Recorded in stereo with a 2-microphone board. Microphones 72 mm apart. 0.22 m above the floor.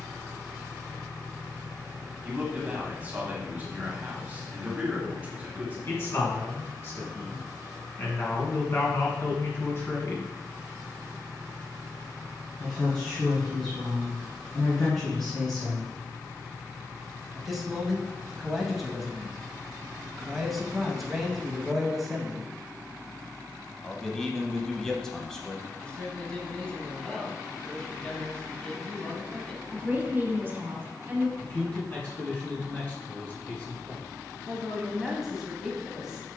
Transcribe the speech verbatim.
He looked about and saw that he was near a house, in the rear of which was a good seat. "It's thine," said he, "and now wilt thou not help me to a trade?" I felt sure he was wrong, and I ventured to say so. At this moment the coadjutor was announced. A cry of surprise ran through the royal assembly. "I'll get even with you yet, Tomsworth." You certainly did reasonably well. First the generals forgave you, then the wicked. A great meeting was held, and the the punitive expedition into Mexico is a case in point. Although your notice is ridiculous,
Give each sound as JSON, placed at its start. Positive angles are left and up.
{"t": 2.2, "sound": "a man speaking", "side_deg": -25, "distance_m": 1.8}
{"t": 5.9, "sound": "a man speaking", "side_deg": 35, "distance_m": 2.5}
{"t": 12.6, "sound": "a woman speaking", "side_deg": 10, "distance_m": 2.5}
{"t": 17.4, "sound": "a man speaking", "side_deg": 0, "distance_m": 1.1}
{"t": 23.8, "sound": "a man speaking", "side_deg": 5, "distance_m": 1.0}
{"t": 25.8, "sound": "a man speaking", "side_deg": 15, "distance_m": 1.6}
{"t": 29.7, "sound": "a woman speaking", "side_deg": -30, "distance_m": 1.4}
{"t": 31.4, "sound": "a man speaking", "side_deg": 25, "distance_m": 3.0}
{"t": 34.5, "sound": "a man speaking", "side_deg": -10, "distance_m": 1.2}